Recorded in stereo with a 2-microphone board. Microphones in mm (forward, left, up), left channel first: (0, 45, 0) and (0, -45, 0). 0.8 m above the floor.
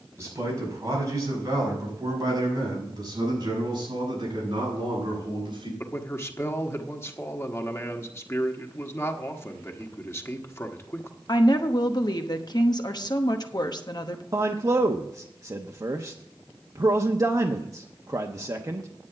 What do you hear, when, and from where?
0.2 s a man speaking: 30° right (ahead or behind), 6 m; by 5.7 s 60° right (ahead or behind), 6.5 m
5.8 s a man speaking: 30° left (ahead or behind), 1.3 m
11.3 s a woman speaking: 50° left (ahead or behind), 1.0 m
14.3 s a man speaking: 40° right (ahead or behind), 0.7 m